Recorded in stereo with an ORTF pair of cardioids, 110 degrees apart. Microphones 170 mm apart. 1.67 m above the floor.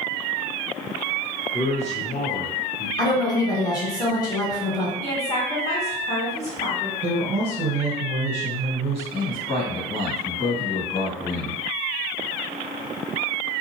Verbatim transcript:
Who's your mother? I don't know anybody I should so much like from above. He had sacrificed part of his property. They were also in admiration for Bruce. He was frightened at life and broke into a dark room.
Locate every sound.
1.5 s a man speaking: 45° left, 1.0 m
3.0 s a woman speaking: 25° left, 1.5 m
5.0 s a woman speaking: 40° left, 1.5 m
7.0 s a woman speaking: 45° right, 1.4 m
9.1 s a man speaking: 30° left, 1.7 m